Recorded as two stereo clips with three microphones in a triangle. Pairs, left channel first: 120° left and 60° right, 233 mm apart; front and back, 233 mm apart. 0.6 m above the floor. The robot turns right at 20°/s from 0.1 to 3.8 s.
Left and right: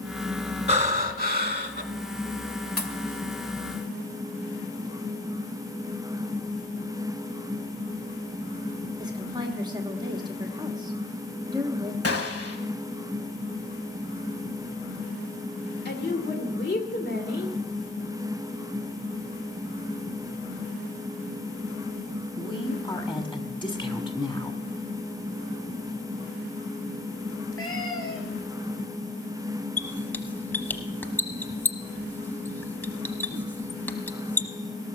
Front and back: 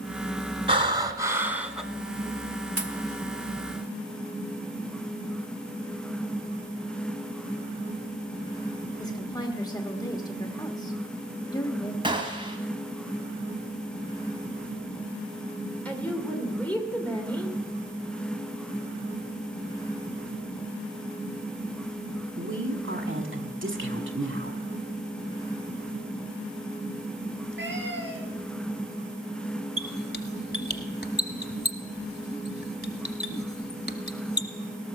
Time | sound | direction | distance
0.7 | breathing | 115° right | 0.9 m
2.8 | a pop | 160° left | 1.6 m
9.0 | a woman speaking | 30° right | 1.0 m
12.0 | a gunshot | 110° left | 1.6 m
15.8 | a woman speaking | 85° left | 2.5 m
22.4 | a woman speaking | 175° right | 1.7 m
27.5 | a cat meowing | 140° left | 3.5 m
29.8 | a squeak | 40° left | 0.9 m